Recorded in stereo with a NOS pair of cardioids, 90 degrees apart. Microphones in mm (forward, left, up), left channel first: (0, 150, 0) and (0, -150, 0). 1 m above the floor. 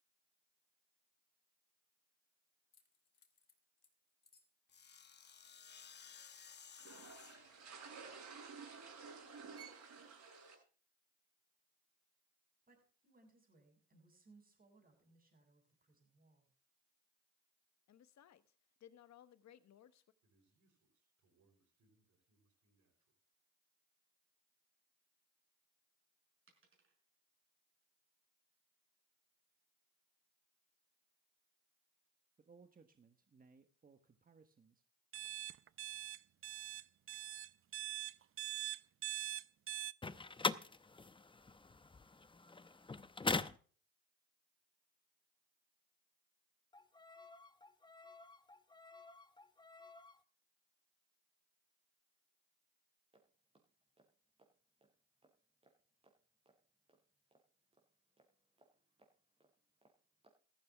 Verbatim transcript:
But he went his way and was soon swallowed up in the shadow of the prison wall. And besides, did not all the great lords swear? It is useless to warn the student that he must be natural. But all judgment, nay, all comparisons,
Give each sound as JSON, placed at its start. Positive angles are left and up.
{"t": 2.7, "sound": "keys jangling", "azimuth_deg": 55, "distance_m": 2.5}
{"t": 4.7, "sound": "sawing", "azimuth_deg": 35, "distance_m": 0.8}
{"t": 6.8, "sound": "a toilet flushing", "azimuth_deg": -65, "distance_m": 8.5}
{"t": 9.6, "sound": "a violin", "azimuth_deg": -50, "distance_m": 1.8}
{"t": 12.7, "sound": "a woman speaking", "azimuth_deg": -30, "distance_m": 6.5}
{"t": 17.9, "sound": "a woman speaking", "azimuth_deg": 65, "distance_m": 1.2}
{"t": 20.2, "sound": "a man speaking", "azimuth_deg": -65, "distance_m": 9.5}
{"t": 26.5, "sound": "a dropped coin", "azimuth_deg": -45, "distance_m": 5.5}
{"t": 32.4, "sound": "a man speaking", "azimuth_deg": -30, "distance_m": 1.2}
{"t": 35.1, "sound": "an alarm clock", "azimuth_deg": -45, "distance_m": 0.6}
{"t": 40.0, "sound": "a door slam", "azimuth_deg": 15, "distance_m": 0.7}
{"t": 46.7, "sound": "a violin", "azimuth_deg": 15, "distance_m": 1.1}
{"t": 53.1, "sound": "footsteps", "azimuth_deg": -20, "distance_m": 4.0}